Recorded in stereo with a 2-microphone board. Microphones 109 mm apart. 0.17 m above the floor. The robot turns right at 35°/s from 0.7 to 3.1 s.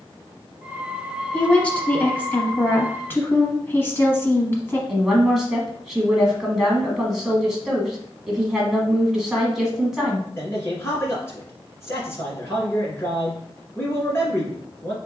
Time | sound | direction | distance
1.3 | a woman speaking | 10° left (ahead or behind) | 1.0 m
4.9 | a woman speaking | 5° right (ahead or behind) | 1.3 m
10.4 | a man speaking | 25° left (ahead or behind) | 1.9 m